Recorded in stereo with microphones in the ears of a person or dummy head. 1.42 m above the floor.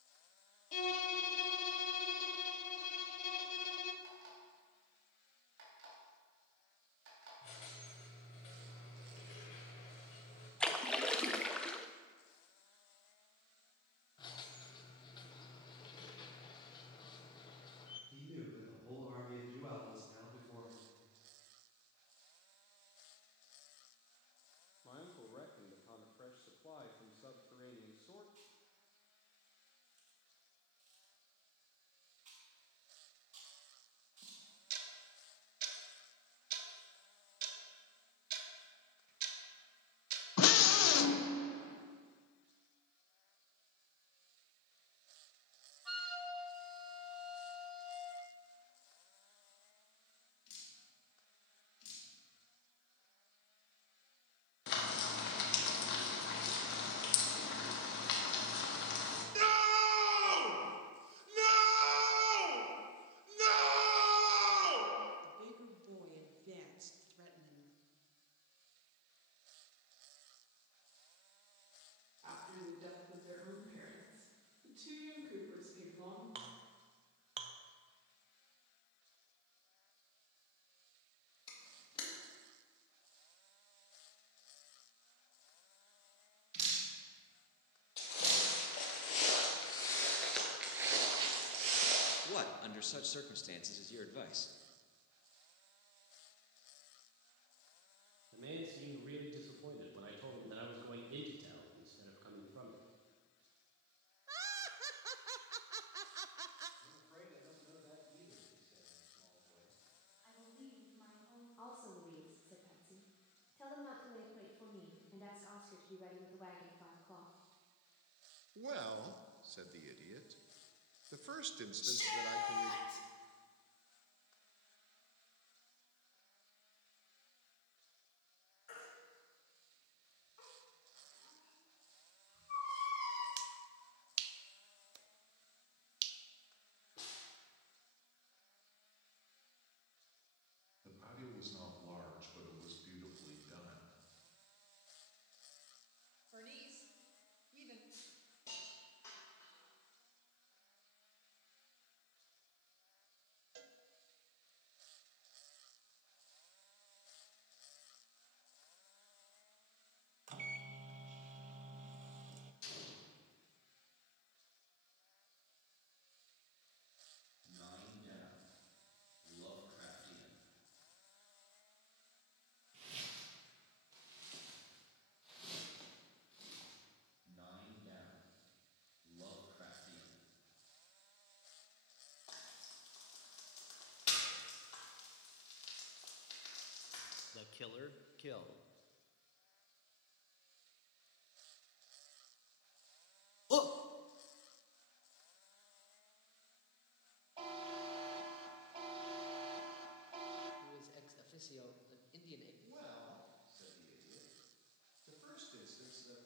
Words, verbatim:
He knew that the whole army of Juel was now before him. My uncle reckoned upon a fresh supply from subterranean sources. After the death of their own parents, the two young Coopers came along. What, under such circumstances, is your advice? The man seemed really disappointed when I told him that I was going into town instead of coming from it. I'm afraid I don't know that either, he said in a small voice. I will leave my home. Also Louise, said Patsy. Tell them not to lay a plate for me, and ask Oscar to be ready with the wagon at five o'clock. Well, said the idiot, the first instance Shit! that I can... The patio was not large, but it was beautifully done. Bernice, even... Nine down. Lovecraftian. Nine down. Lovecraftian. The killer kill. Oh! Ex officio, an Indian. Well, said the idiot, the first instance that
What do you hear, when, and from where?
0.7 s a violin: 45° left (ahead or behind), 0.7 m
4.0 s an alarm clock: 80° right, 4.5 m
7.4 s a squeak: 35° left (ahead or behind), 1.4 m
10.6 s a splash: centre (ahead or behind), 0.5 m
14.2 s a squeak: 25° left (ahead or behind), 0.7 m
18.1 s a man speaking: 10° right (ahead or behind), 3 m
24.8 s a man speaking: 25° left (ahead or behind), 0.7 m
28.4 s chewing: 40° right (ahead or behind), 1.8 m
34.7 s ticking: 45° right (ahead or behind), 1.2 m
40.4 s a scream: 90° left, 0.8 m
45.9 s a flute: centre (ahead or behind), 1.0 m
50.5 s dripping: 60° left (ahead or behind), 2.5 m
54.7 s frying: 60° left (ahead or behind), 1.4 m
59.4 s a scream: 30° right (ahead or behind), 1.0 m
65.2 s a woman speaking: 65° right (ahead or behind), 1.4 m
72.2 s a woman speaking: 35° right (ahead or behind), 4 m
76.3 s a clink: 30° right (ahead or behind), 0.7 m
81.5 s a camera shutter: 25° left (ahead or behind), 2 m
86.5 s dripping: 35° right (ahead or behind), 1.9 m
88.0 s footsteps: 60° left (ahead or behind), 3 m; by 92.2 s 45° right (ahead or behind), 2.5 m
92.2 s a man speaking: 40° left (ahead or behind), 0.7 m
98.3 s a man speaking: 70° right (ahead or behind), 1.0 m
104.3 s laughter: 15° right (ahead or behind), 0.5 m
106.8 s a man speaking: 5° left (ahead or behind), 3 m
110.2 s a woman speaking: 5° left (ahead or behind), 4 m
111.6 s a woman speaking: 10° left (ahead or behind), 1.3 m
118.5 s a man speaking: 55° right (ahead or behind), 0.6 m
121.8 s a shout: 25° left (ahead or behind), 1.8 m
128.7 s a baby crying: 45° left (ahead or behind), 3 m
133.4 s a finger snap: 60° right (ahead or behind), 0.6 m
136.9 s a crack: 40° left (ahead or behind), 2.0 m
140.8 s a man speaking: 15° right (ahead or behind), 2.5 m
146.3 s a woman speaking: 45° right (ahead or behind), 1.3 m
147.9 s a hiss: 20° left (ahead or behind), 3 m
153.6 s a cowbell: 60° right (ahead or behind), 0.9 m
160.3 s a microwave: 40° right (ahead or behind), 0.5 m
162.6 s an explosion: 80° left, 2.5 m
167.4 s a man speaking: 75° right (ahead or behind), 3.5 m
172.7 s footsteps: 30° right (ahead or behind), 2 m; by 176.8 s 10° left (ahead or behind), 3.5 m
177.2 s a man speaking: 35° right (ahead or behind), 1.9 m
182.3 s frying: 35° left (ahead or behind), 2 m
187.3 s a man speaking: 55° left (ahead or behind), 0.5 m
193.5 s a shout: 70° left (ahead or behind), 0.6 m
197.4 s a buzzer: 30° right (ahead or behind), 0.9 m
200.6 s a man speaking: 25° left (ahead or behind), 1.0 m
202.6 s a man speaking: 80° right, 1.5 m